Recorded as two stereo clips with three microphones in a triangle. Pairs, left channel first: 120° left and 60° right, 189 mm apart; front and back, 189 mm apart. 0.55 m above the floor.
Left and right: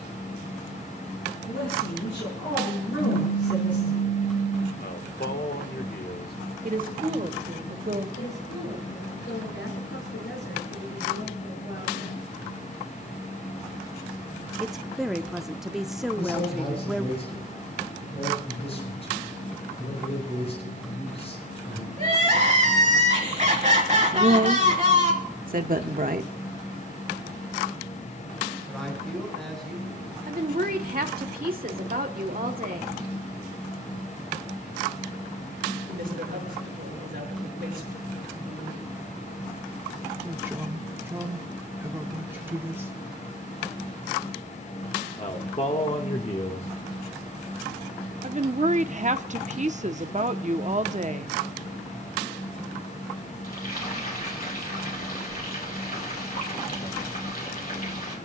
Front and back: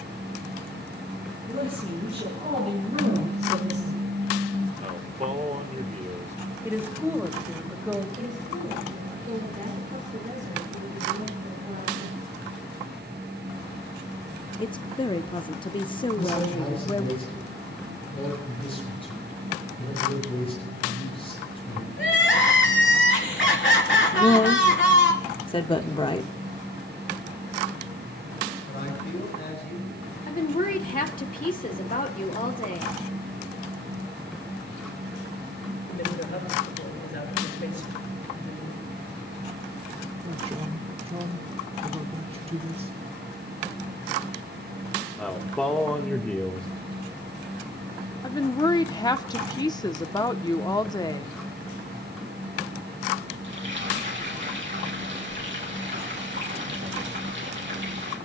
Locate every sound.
1.5 s a woman speaking: 115° left, 6 m; by 4.0 s 130° left, 6.5 m
3.0 s a pop: 100° left, 5 m
4.8 s a man speaking: 135° left, 1.2 m
6.6 s a woman speaking: 105° right, 2 m
8.2 s a woman speaking: 130° left, 8 m
14.6 s a woman speaking: 25° left, 0.6 m
16.1 s a man speaking: 60° left, 8 m
22.0 s crying: 10° right, 3.5 m
24.1 s a woman speaking: 50° right, 1.2 m
28.7 s a man speaking: 35° left, 5 m
30.3 s a woman speaking: 30° right, 1.8 m
35.9 s a woman speaking: 20° right, 7 m
40.2 s a man speaking: 135° right, 1.2 m
45.2 s a man speaking: 85° left, 1.2 m
48.2 s a woman speaking: 55° right, 0.7 m
53.4 s frying: 165° left, 4 m